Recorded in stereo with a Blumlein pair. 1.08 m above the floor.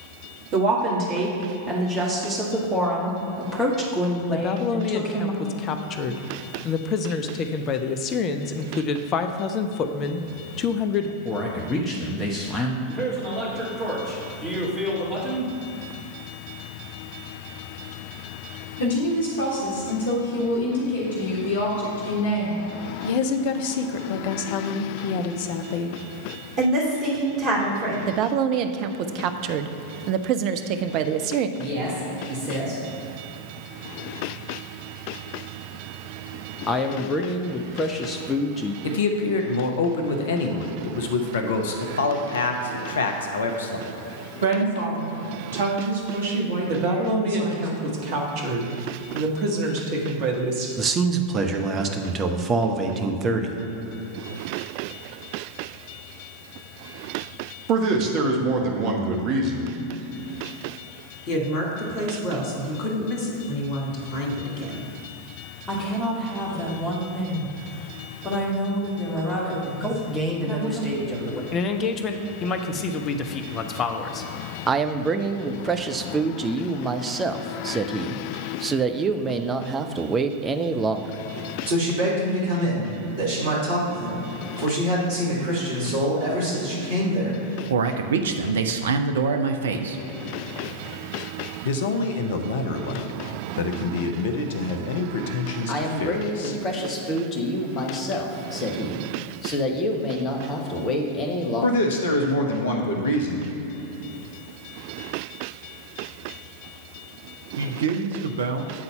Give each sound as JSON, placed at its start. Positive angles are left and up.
{"t": 0.5, "sound": "a woman speaking", "azimuth_deg": -35, "distance_m": 2.0}
{"t": 4.3, "sound": "a woman speaking", "azimuth_deg": 30, "distance_m": 0.5}
{"t": 11.2, "sound": "a man speaking", "azimuth_deg": 20, "distance_m": 1.0}
{"t": 12.8, "sound": "a man speaking", "azimuth_deg": -25, "distance_m": 2.5}
{"t": 18.8, "sound": "a woman speaking", "azimuth_deg": 60, "distance_m": 1.4}
{"t": 23.0, "sound": "a woman speaking", "azimuth_deg": 50, "distance_m": 0.6}
{"t": 26.6, "sound": "a woman speaking", "azimuth_deg": -35, "distance_m": 3.0}
{"t": 28.1, "sound": "a woman speaking", "azimuth_deg": -40, "distance_m": 0.5}
{"t": 31.6, "sound": "a man speaking", "azimuth_deg": -50, "distance_m": 2.0}
{"t": 36.7, "sound": "a man speaking", "azimuth_deg": 15, "distance_m": 0.6}
{"t": 38.8, "sound": "a man speaking", "azimuth_deg": 55, "distance_m": 0.8}
{"t": 41.8, "sound": "a man speaking", "azimuth_deg": 65, "distance_m": 0.8}
{"t": 44.4, "sound": "a woman speaking", "azimuth_deg": -65, "distance_m": 1.7}
{"t": 46.7, "sound": "a woman speaking", "azimuth_deg": -45, "distance_m": 1.6}
{"t": 50.8, "sound": "a man speaking", "azimuth_deg": -25, "distance_m": 0.9}
{"t": 57.7, "sound": "a man speaking", "azimuth_deg": -40, "distance_m": 1.2}
{"t": 61.3, "sound": "a woman speaking", "azimuth_deg": 40, "distance_m": 2.0}
{"t": 65.7, "sound": "a woman speaking", "azimuth_deg": 5, "distance_m": 1.9}
{"t": 69.8, "sound": "a man speaking", "azimuth_deg": 5, "distance_m": 1.4}
{"t": 71.5, "sound": "a man speaking", "azimuth_deg": 30, "distance_m": 0.7}
{"t": 74.7, "sound": "a man speaking", "azimuth_deg": -20, "distance_m": 0.5}
{"t": 81.7, "sound": "a man speaking", "azimuth_deg": -55, "distance_m": 3.0}
{"t": 87.7, "sound": "a man speaking", "azimuth_deg": -65, "distance_m": 0.6}
{"t": 91.7, "sound": "a man speaking", "azimuth_deg": 55, "distance_m": 0.8}
{"t": 95.7, "sound": "a man speaking", "azimuth_deg": 30, "distance_m": 1.2}
{"t": 101.6, "sound": "a man speaking", "azimuth_deg": 60, "distance_m": 1.1}
{"t": 107.6, "sound": "a man speaking", "azimuth_deg": -65, "distance_m": 0.6}